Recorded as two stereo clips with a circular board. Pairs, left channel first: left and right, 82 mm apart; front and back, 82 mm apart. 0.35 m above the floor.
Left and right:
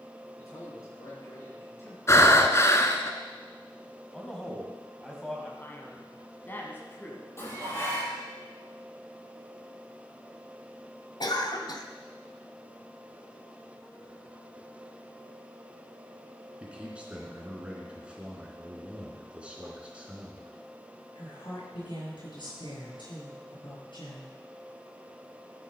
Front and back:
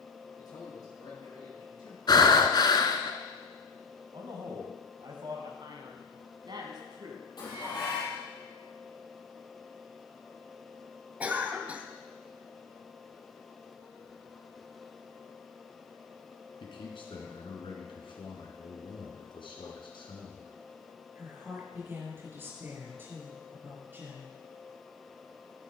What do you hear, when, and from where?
0.4 s a man speaking: 45° left, 7.5 m; by 2.0 s 30° left, 6.5 m
2.1 s breathing: 35° left, 1.1 m
4.1 s a man speaking: 175° left, 2.5 m
5.6 s a man speaking: 155° left, 3 m
7.4 s dishes clattering: 35° left, 7 m
11.2 s a cough: 110° left, 1.8 m
16.6 s a man speaking: 15° right, 3.5 m
21.1 s a woman speaking: 115° left, 7 m